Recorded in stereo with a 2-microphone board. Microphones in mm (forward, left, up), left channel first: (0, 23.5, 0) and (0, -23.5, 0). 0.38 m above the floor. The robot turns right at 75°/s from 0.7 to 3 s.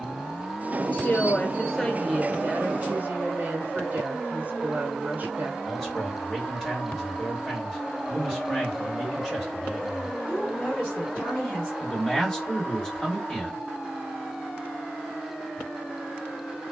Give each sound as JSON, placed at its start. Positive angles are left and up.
{"t": 0.9, "sound": "a woman speaking", "azimuth_deg": 105, "distance_m": 0.9}
{"t": 5.7, "sound": "a man speaking", "side_deg": 5, "distance_m": 2.0}
{"t": 10.3, "sound": "a woman speaking", "side_deg": 15, "distance_m": 2.5}
{"t": 11.8, "sound": "a man speaking", "side_deg": 20, "distance_m": 2.0}